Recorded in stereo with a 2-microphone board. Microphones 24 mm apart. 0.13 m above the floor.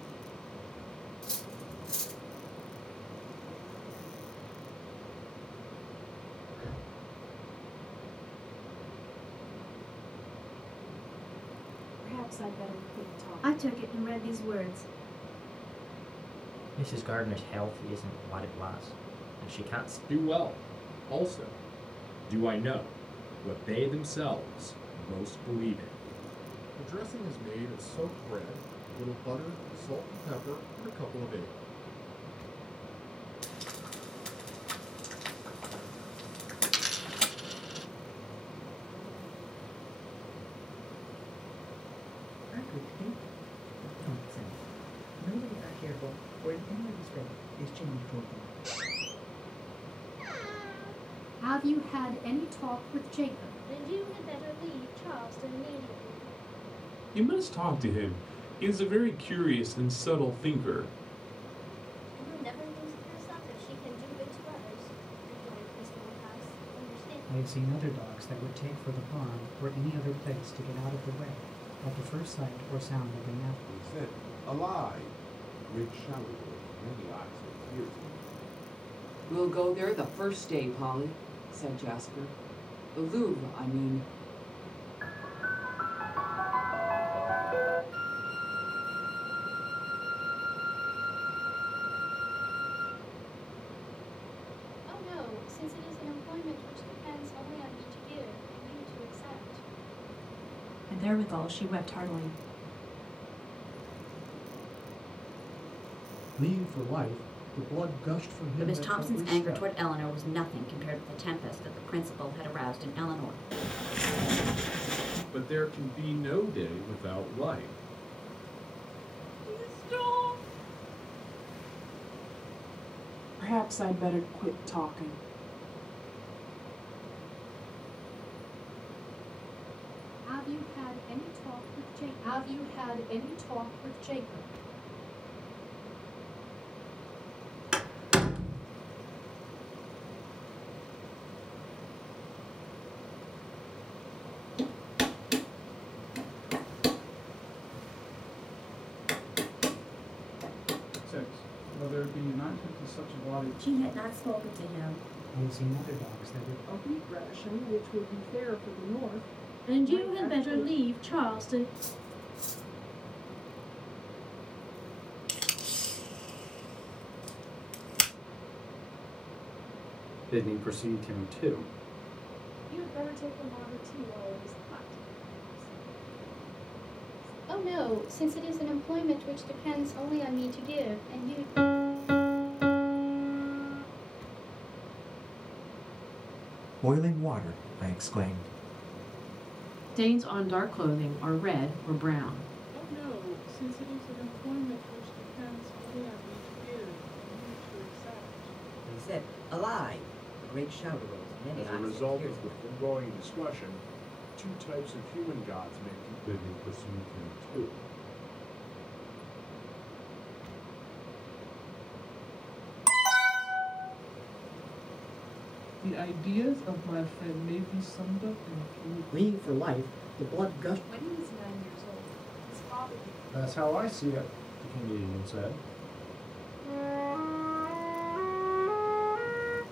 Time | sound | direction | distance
1.2 | cutlery clinking | 20° left (ahead or behind) | 1.2 m
6.5 | breathing | 40° left (ahead or behind) | 3 m
12.0 | a woman speaking | 10° left (ahead or behind) | 3.5 m
13.4 | a woman speaking | 20° left (ahead or behind) | 1.2 m
16.8 | a man speaking | 20° right (ahead or behind) | 1.1 m
20.1 | a man speaking | 10° right (ahead or behind) | 1.9 m
26.8 | a man speaking | 5° right (ahead or behind) | 1.5 m
33.4 | frying | 30° left (ahead or behind) | 2.5 m
36.6 | a dropped coin | 5° right (ahead or behind) | 0.6 m
42.5 | a man speaking | 40° left (ahead or behind) | 1.7 m
48.6 | a squeak | 10° right (ahead or behind) | 0.6 m
51.4 | a woman speaking | 5° left (ahead or behind) | 1.3 m
53.7 | a woman speaking | 15° left (ahead or behind) | 2 m
57.1 | a man speaking | 5° left (ahead or behind) | 1.4 m
62.2 | a woman speaking | 30° left (ahead or behind) | 3 m
67.3 | a man speaking | 10° right (ahead or behind) | 1.3 m
73.7 | a man speaking | 30° left (ahead or behind) | 4 m
79.3 | a woman speaking | 15° left (ahead or behind) | 1.6 m
85.0 | a piano | 10° right (ahead or behind) | 0.7 m
87.9 | a flute | 10° left (ahead or behind) | 0.8 m
94.9 | a woman speaking | 30° left (ahead or behind) | 3.5 m
100.9 | a woman speaking | 15° left (ahead or behind) | 1.2 m
106.4 | a man speaking | 15° left (ahead or behind) | 4 m
108.6 | a woman speaking | 5° right (ahead or behind) | 1.3 m
113.5 | a bird | 30° left (ahead or behind) | 0.8 m
115.3 | a man speaking | 10° left (ahead or behind) | 1.6 m
119.5 | crying | 10° left (ahead or behind) | 1.1 m
123.4 | a woman speaking | 15° left (ahead or behind) | 3.5 m
130.2 | a woman speaking | 25° left (ahead or behind) | 1.5 m
132.2 | a woman speaking | 30° left (ahead or behind) | 4 m
137.7 | a door slam | 35° right (ahead or behind) | 1.4 m
144.6 | hammering | 15° right (ahead or behind) | 1.7 m
151.1 | a man speaking | 40° left (ahead or behind) | 1.6 m
153.6 | a woman speaking | 20° right (ahead or behind) | 1.8 m
155.3 | a man speaking | 15° left (ahead or behind) | 2.5 m
156.7 | a woman speaking | 30° left (ahead or behind) | 1.5 m
159.7 | a woman speaking | centre (ahead or behind) | 1.5 m
161.8 | cutlery clinking | 30° left (ahead or behind) | 3 m
165.3 | tape being pulled | 35° left (ahead or behind) | 0.8 m
170.3 | a man speaking | 15° right (ahead or behind) | 1.1 m
172.7 | a woman speaking | 35° left (ahead or behind) | 3 m
177.5 | a woman speaking | 20° left (ahead or behind) | 3 m
181.6 | a piano | 25° right (ahead or behind) | 0.8 m
186.8 | a man speaking | 15° right (ahead or behind) | 1.4 m
190.0 | a woman speaking | 30° left (ahead or behind) | 1.2 m
192.7 | a woman speaking | 10° left (ahead or behind) | 1.9 m
198.8 | a man speaking | 10° left (ahead or behind) | 1.9 m
201.6 | a man speaking | 10° left (ahead or behind) | 3 m
206.2 | a man speaking | 15° left (ahead or behind) | 2 m
212.9 | an alarm | 10° right (ahead or behind) | 2 m
215.8 | a woman speaking | 15° left (ahead or behind) | 2.5 m
219.1 | a man speaking | centre (ahead or behind) | 2.5 m
220.9 | a woman speaking | 20° left (ahead or behind) | 1.7 m
223.3 | a man speaking | 15° left (ahead or behind) | 2.5 m
226.6 | a flute | 15° right (ahead or behind) | 0.7 m